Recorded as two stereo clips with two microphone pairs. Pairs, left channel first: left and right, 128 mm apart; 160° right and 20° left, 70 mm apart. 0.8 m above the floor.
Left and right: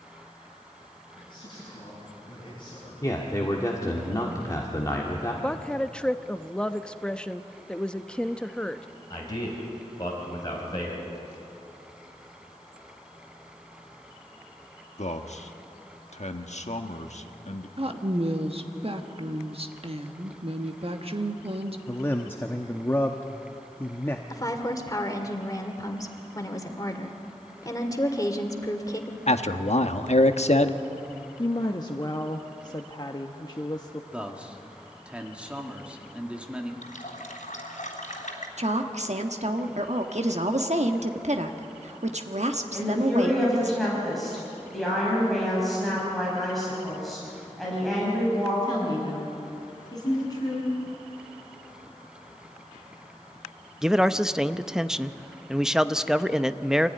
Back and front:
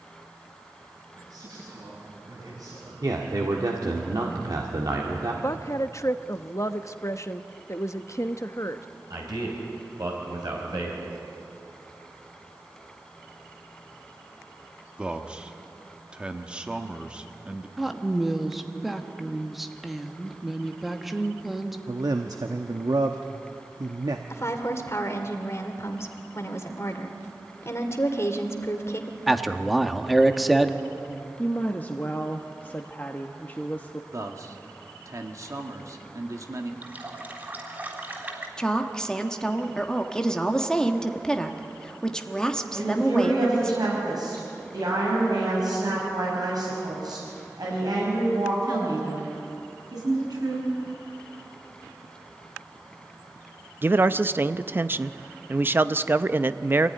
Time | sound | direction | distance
1.2 | a man speaking | 40° left | 9 m
3.0 | a man speaking | 30° left | 1.8 m
5.4 | a woman speaking | 170° left | 0.7 m
9.1 | a man speaking | 35° left | 3.5 m
15.0 | a man speaking | 90° left | 1.3 m
17.8 | a woman speaking | 65° right | 1.4 m
21.9 | a man speaking | 20° left | 1.0 m
24.3 | a woman speaking | 155° left | 2 m
29.3 | a man speaking | 110° left | 1.1 m
31.4 | a woman speaking | 140° left | 0.9 m
34.1 | a man speaking | 10° right | 2 m
36.8 | a running tap | 80° left | 3.5 m
38.6 | a woman speaking | 80° right | 1.4 m
42.7 | a woman speaking | 5° left | 6.5 m
48.6 | a woman speaking | 35° left | 7.5 m
53.8 | a man speaking | 5° right | 0.6 m